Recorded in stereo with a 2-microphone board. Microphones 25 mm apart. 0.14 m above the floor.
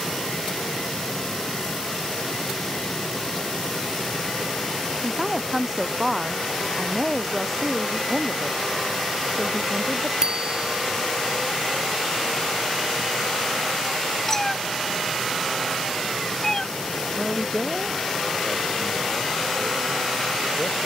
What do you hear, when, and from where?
5.0 s a woman speaking: 15° right (ahead or behind); by 10.1 s 5° left (ahead or behind)
10.2 s a bicycle bell: 35° right (ahead or behind)
14.3 s a cat meowing: 20° left (ahead or behind)
17.1 s a man speaking: centre (ahead or behind)